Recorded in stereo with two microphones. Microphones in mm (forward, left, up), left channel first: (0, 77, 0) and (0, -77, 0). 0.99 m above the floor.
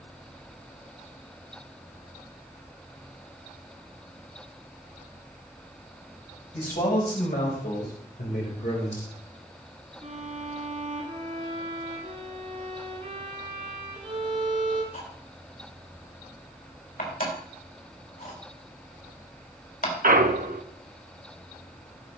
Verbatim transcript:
He swallowed some mouthfuls and made a grimace.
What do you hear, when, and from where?
6.5 s a man speaking: 70° left (ahead or behind), 7 m
10.0 s a violin: 40° right (ahead or behind), 7.5 m
14.9 s cutlery clinking: 70° left (ahead or behind), 3.5 m
20.0 s a clunk: 70° right (ahead or behind), 0.8 m